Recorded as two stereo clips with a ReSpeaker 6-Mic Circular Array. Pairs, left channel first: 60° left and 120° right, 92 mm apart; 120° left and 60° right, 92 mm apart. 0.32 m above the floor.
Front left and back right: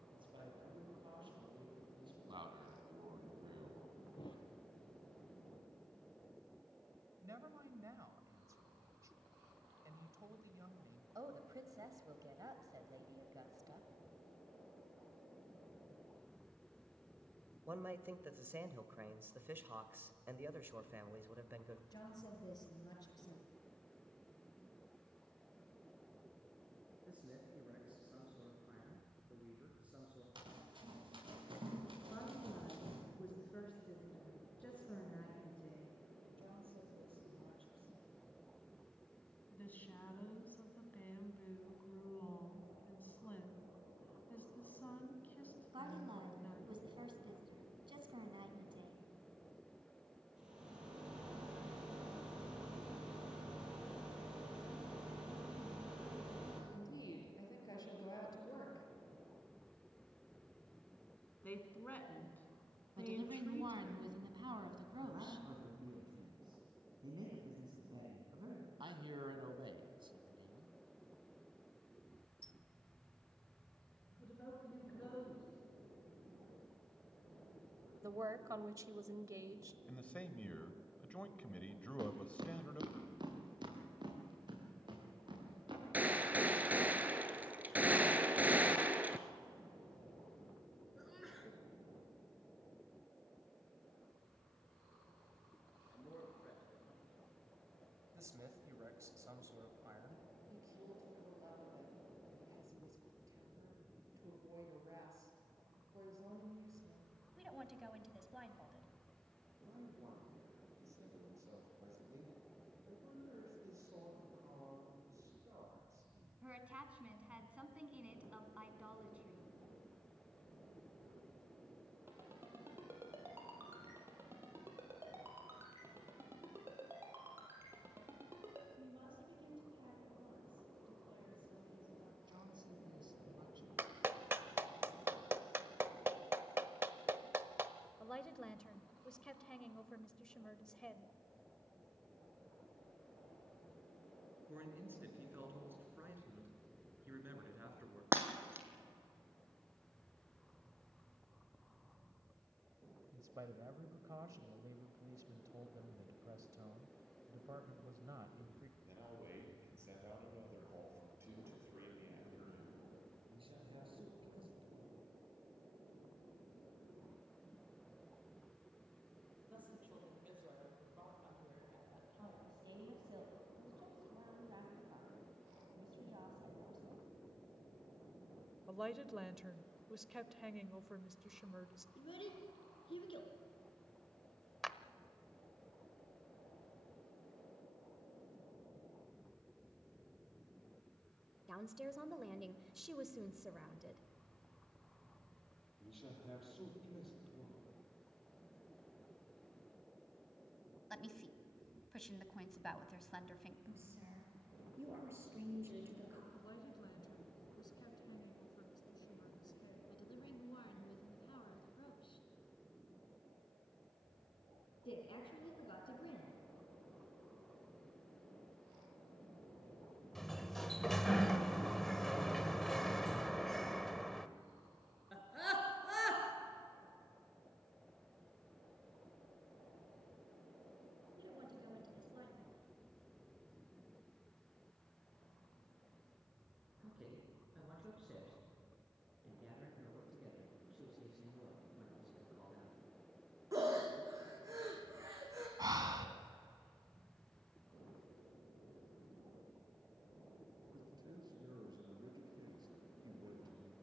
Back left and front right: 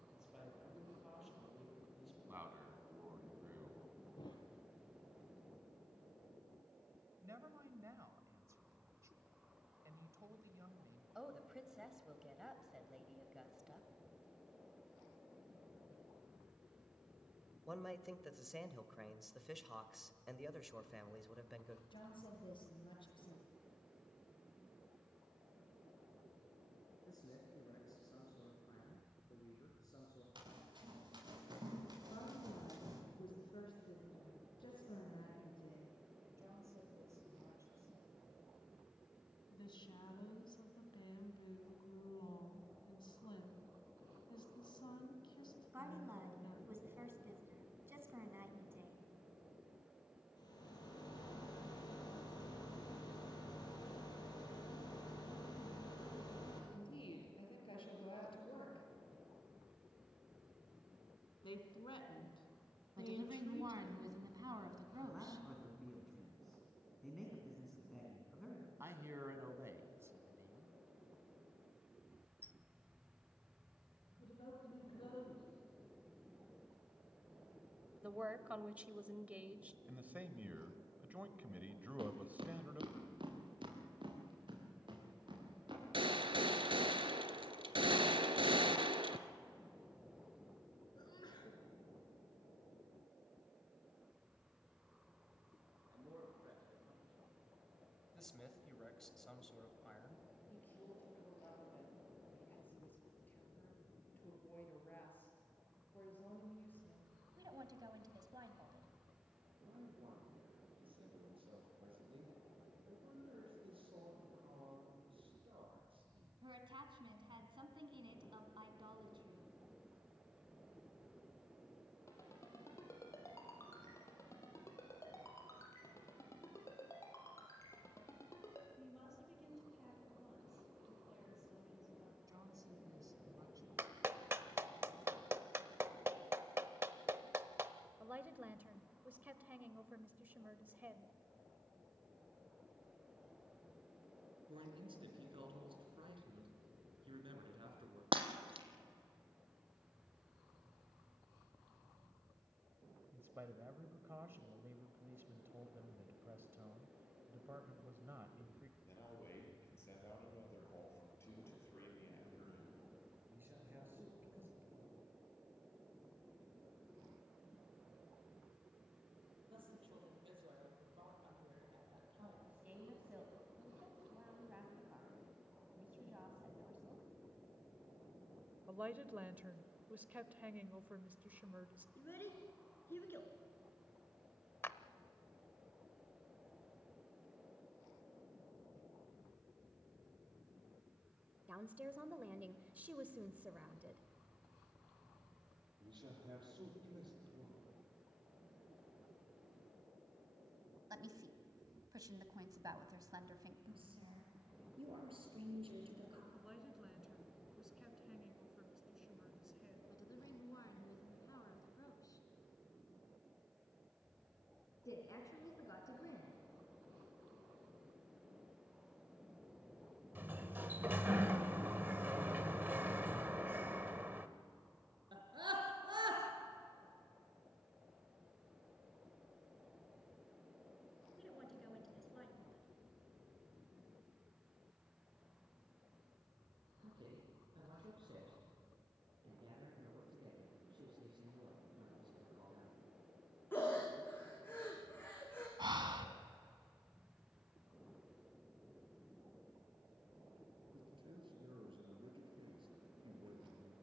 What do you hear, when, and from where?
0.1 s a man speaking: 145° right, 8.5 m; by 2.2 s 150° right, 9.5 m
2.3 s a man speaking: 125° right, 3 m
4.2 s a thud: 85° left, 2.5 m
7.2 s a woman speaking: 95° right, 1.6 m
11.2 s a woman speaking: 145° right, 1.7 m
17.7 s a man speaking: 145° right, 1.3 m
21.9 s a woman speaking: 105° left, 6 m
27.1 s a man speaking: 165° left, 4 m
30.4 s running footsteps: 90° right, 8 m; by 33.0 s 110° right, 7 m
32.1 s a woman speaking: 135° left, 4.5 m
36.4 s a woman speaking: 120° right, 10 m
39.5 s a woman speaking: 130° left, 3 m
45.7 s a woman speaking: 120° right, 3 m
50.4 s a rattle: 160° left, 5.5 m
56.7 s a woman speaking: 105° left, 6 m
61.4 s a woman speaking: 130° left, 3 m
63.0 s a woman speaking: 100° right, 2.5 m
65.0 s a man speaking: 150° right, 3.5 m
68.8 s a man speaking: 120° right, 2.5 m
72.4 s a squeak: 50° left, 0.6 m
74.2 s a man speaking: 135° left, 6 m
78.0 s a woman speaking: 125° right, 1.0 m
79.8 s a man speaking: 5° right, 1.6 m
82.0 s footsteps: 80° right, 3.5 m; by 85.8 s 90° right, 7.5 m
85.9 s a gunshot: 50° right, 1.1 m
91.0 s a sneeze: 150° left, 4.5 m
95.9 s a man speaking: 15° right, 5.5 m
98.1 s a man speaking: 155° right, 2 m
100.5 s a woman speaking: 170° right, 6 m
107.4 s a woman speaking: 35° right, 2 m
109.7 s a man speaking: 65° right, 7.5 m
116.4 s a woman speaking: 45° right, 3 m
122.1 s a ringtone: 175° left, 4.5 m
128.8 s a woman speaking: 145° right, 10 m
132.3 s a woman speaking: 105° right, 2.5 m
133.8 s a clap: 85° right, 1.1 m
138.0 s a woman speaking: 15° right, 1.0 m
144.5 s a man speaking: 55° right, 4 m
148.1 s breaking glass: 55° right, 1.9 m
153.1 s a man speaking: 110° right, 1.1 m
158.8 s a man speaking: straight behind, 6.5 m
163.3 s a man speaking: 125° right, 7 m
169.5 s a woman speaking: 50° right, 8.5 m
172.4 s a woman speaking: 130° right, 2.5 m
178.7 s a woman speaking: 40° right, 0.9 m
181.9 s a child speaking: 55° left, 4 m
184.6 s a clap: 150° left, 0.8 m
191.5 s a woman speaking: 40° right, 0.9 m
195.8 s a man speaking: 30° right, 9 m
200.9 s a woman speaking: 25° right, 1.6 m
203.7 s a woman speaking: 60° right, 6.5 m
206.3 s a woman speaking: 25° left, 3.5 m
209.9 s a woman speaking: 75° left, 3.5 m
214.8 s a woman speaking: 70° left, 4 m
220.2 s a sliding door: 20° right, 1.3 m
225.1 s a scream: 30° right, 4.5 m
231.2 s a woman speaking: 155° right, 5.5 m
236.8 s a man speaking: 40° right, 5 m
243.5 s breathing: 175° right, 4.5 m
245.6 s breathing: 85° right, 1.9 m
250.7 s a man speaking: 80° right, 5 m